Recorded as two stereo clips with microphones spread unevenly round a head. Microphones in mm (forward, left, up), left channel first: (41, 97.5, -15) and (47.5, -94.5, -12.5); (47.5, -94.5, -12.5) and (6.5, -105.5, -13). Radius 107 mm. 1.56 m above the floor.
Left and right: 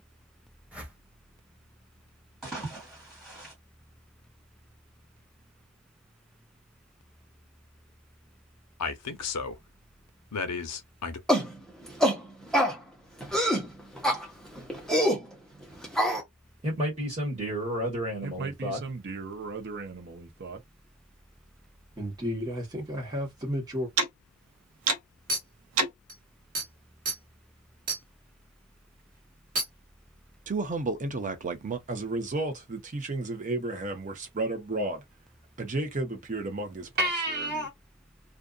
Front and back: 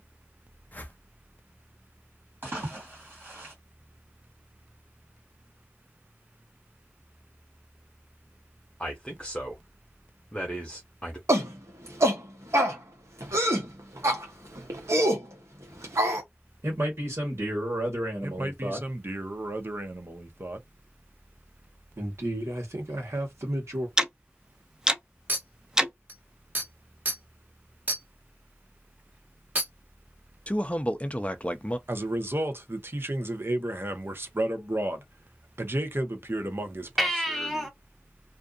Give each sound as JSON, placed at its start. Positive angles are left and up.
{"t": 0.7, "sound": "a whoosh", "azimuth_deg": -10, "distance_m": 0.9}
{"t": 2.4, "sound": "a splash", "azimuth_deg": -175, "distance_m": 2.0}
{"t": 8.8, "sound": "a man speaking", "azimuth_deg": 100, "distance_m": 0.7}
{"t": 11.3, "sound": "a shout", "azimuth_deg": 180, "distance_m": 0.8}
{"t": 16.6, "sound": "a man speaking", "azimuth_deg": -155, "distance_m": 1.4}
{"t": 18.2, "sound": "a man speaking", "azimuth_deg": -130, "distance_m": 0.7}
{"t": 22.0, "sound": "a man speaking", "azimuth_deg": -160, "distance_m": 1.2}
{"t": 24.0, "sound": "ticking", "azimuth_deg": -90, "distance_m": 0.7}
{"t": 25.3, "sound": "a clink", "azimuth_deg": -130, "distance_m": 1.5}
{"t": 30.5, "sound": "a man speaking", "azimuth_deg": -45, "distance_m": 0.5}
{"t": 31.9, "sound": "a man speaking", "azimuth_deg": -140, "distance_m": 0.8}
{"t": 37.0, "sound": "a baby crying", "azimuth_deg": -80, "distance_m": 1.4}